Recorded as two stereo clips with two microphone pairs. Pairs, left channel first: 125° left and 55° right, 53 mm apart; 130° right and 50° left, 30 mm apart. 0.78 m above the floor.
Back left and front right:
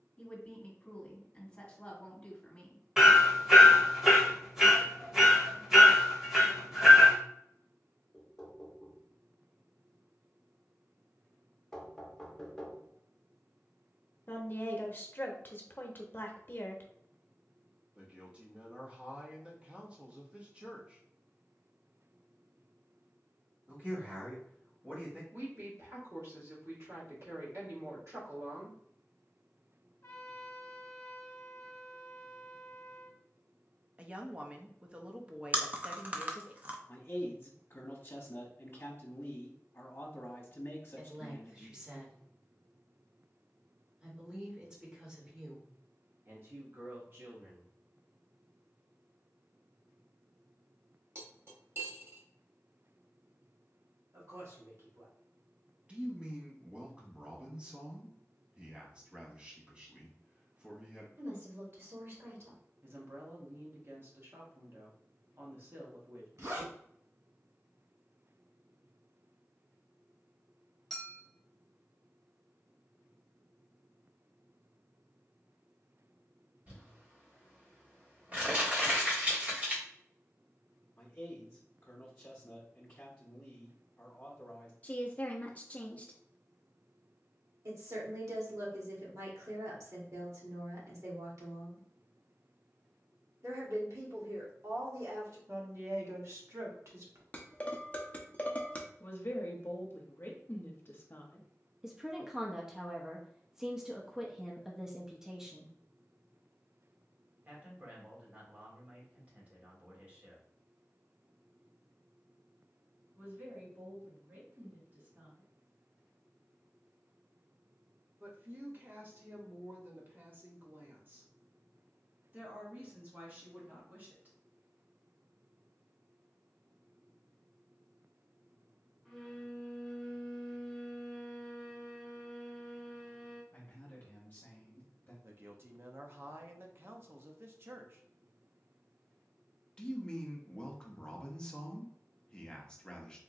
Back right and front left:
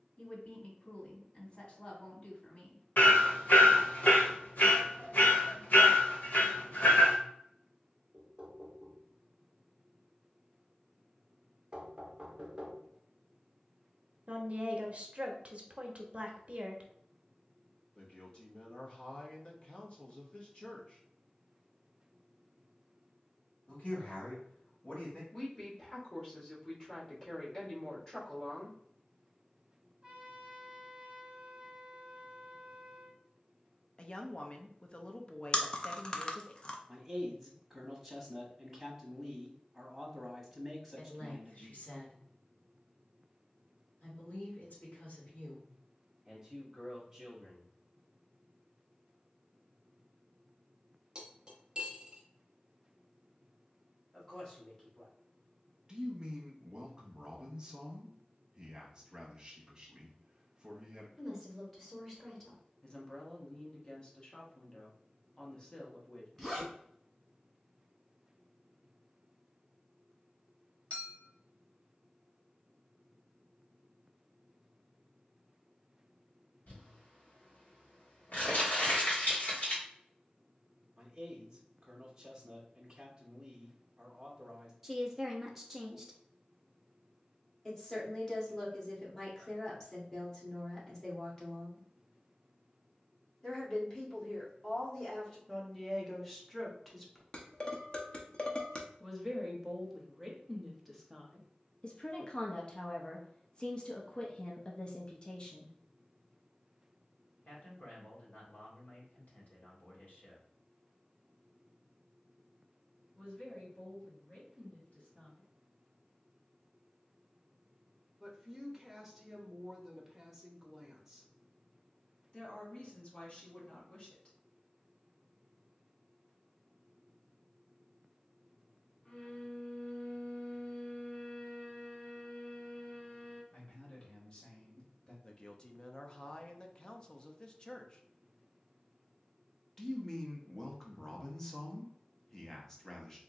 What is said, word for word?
He would beat me cruelly, and such love won't do for me. Don Diego stroked his pointed black beard. The guilty men are high in the councils of this church. Look here, Harry. What do you think? We'd be pack horses if we tried to carry any more truck along. A young woman with a little boy of seven years of age. My aides, Colonel Chestnut and Captain Lee, are authorized to make such At length, she said, I believe it's because of you. And two girl children. Of course you may keep one. Do you mean Welcome Robin song? He asked rather sheepishly, for he had... I must have looked a sore scratch-up. His umbrella leaned against a shop window, on the sill of which... My aides, Colonel Chestnut and Captain Lee, are authorized... She is very much changed. It certainly does look as if it might clear up, said Bill to Nora as they walked along. There have been people here all the after... Don Diego stroked his... was very boldly written if disguised. His prudent conduct, however, seems to acquit him of this imputation. Captain Bramble did not long remain contented on board his ship. Was very boldly written if disguised. But few cast him more than a passing glance. There are reasons why she would not wish it. I patted him, saying that the guilty men are high in the councils of this church. Do you mean Welcome Robin song? He asked rather...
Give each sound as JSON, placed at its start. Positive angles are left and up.
{"t": 0.2, "sound": "a woman speaking", "azimuth_deg": -170, "distance_m": 1.8}
{"t": 3.0, "sound": "hammering", "azimuth_deg": -140, "distance_m": 1.0}
{"t": 8.1, "sound": "knocking", "azimuth_deg": 65, "distance_m": 0.7}
{"t": 14.3, "sound": "a woman speaking", "azimuth_deg": 85, "distance_m": 0.8}
{"t": 17.9, "sound": "a man speaking", "azimuth_deg": -120, "distance_m": 1.1}
{"t": 23.7, "sound": "a man speaking", "azimuth_deg": -115, "distance_m": 2.0}
{"t": 25.3, "sound": "a woman speaking", "azimuth_deg": -65, "distance_m": 1.9}
{"t": 30.0, "sound": "a trumpet", "azimuth_deg": 110, "distance_m": 0.9}
{"t": 34.0, "sound": "a woman speaking", "azimuth_deg": -115, "distance_m": 0.6}
{"t": 35.5, "sound": "chewing", "azimuth_deg": -100, "distance_m": 0.5}
{"t": 36.9, "sound": "a man speaking", "azimuth_deg": 145, "distance_m": 1.1}
{"t": 41.0, "sound": "a woman speaking", "azimuth_deg": -130, "distance_m": 1.5}
{"t": 46.2, "sound": "a man speaking", "azimuth_deg": -35, "distance_m": 1.6}
{"t": 51.1, "sound": "cutlery clinking", "azimuth_deg": -15, "distance_m": 0.8}
{"t": 54.1, "sound": "a man speaking", "azimuth_deg": -65, "distance_m": 1.8}
{"t": 55.9, "sound": "a man speaking", "azimuth_deg": 0, "distance_m": 1.2}
{"t": 61.2, "sound": "a woman speaking", "azimuth_deg": -55, "distance_m": 1.5}
{"t": 62.8, "sound": "a woman speaking", "azimuth_deg": -80, "distance_m": 1.1}
{"t": 66.4, "sound": "a zipper", "azimuth_deg": -55, "distance_m": 1.6}
{"t": 70.9, "sound": "a clink", "azimuth_deg": -160, "distance_m": 1.0}
{"t": 76.7, "sound": "crumpling", "azimuth_deg": -115, "distance_m": 1.6}
{"t": 81.0, "sound": "a man speaking", "azimuth_deg": 115, "distance_m": 1.1}
{"t": 84.8, "sound": "a woman speaking", "azimuth_deg": 135, "distance_m": 0.5}
{"t": 87.7, "sound": "a woman speaking", "azimuth_deg": -60, "distance_m": 1.5}
{"t": 93.4, "sound": "a woman speaking", "azimuth_deg": -70, "distance_m": 1.6}
{"t": 95.5, "sound": "a woman speaking", "azimuth_deg": -50, "distance_m": 1.1}
{"t": 97.3, "sound": "dishes clattering", "azimuth_deg": 180, "distance_m": 0.6}
{"t": 99.0, "sound": "a woman speaking", "azimuth_deg": 145, "distance_m": 0.9}
{"t": 101.8, "sound": "a woman speaking", "azimuth_deg": -140, "distance_m": 0.6}
{"t": 107.5, "sound": "a man speaking", "azimuth_deg": -120, "distance_m": 1.6}
{"t": 113.2, "sound": "a woman speaking", "azimuth_deg": -105, "distance_m": 2.0}
{"t": 118.2, "sound": "a woman speaking", "azimuth_deg": -35, "distance_m": 1.0}
{"t": 122.3, "sound": "a woman speaking", "azimuth_deg": -100, "distance_m": 1.2}
{"t": 129.1, "sound": "a violin", "azimuth_deg": -155, "distance_m": 1.1}
{"t": 133.5, "sound": "a man speaking", "azimuth_deg": 170, "distance_m": 1.1}
{"t": 135.2, "sound": "a man speaking", "azimuth_deg": -80, "distance_m": 0.6}
{"t": 139.8, "sound": "a man speaking", "azimuth_deg": 170, "distance_m": 0.8}